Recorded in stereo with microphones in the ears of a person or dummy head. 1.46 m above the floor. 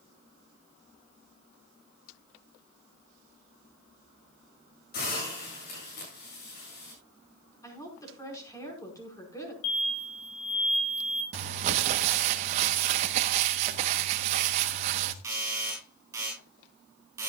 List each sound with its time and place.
4.9 s a hiss: 55° left (ahead or behind), 8.5 m
7.6 s a woman speaking: 15° left (ahead or behind), 5 m
9.6 s an explosion: 80° left, 3.5 m
11.3 s crumpling: 40° right (ahead or behind), 1.0 m
15.2 s a doorbell: 15° right (ahead or behind), 7 m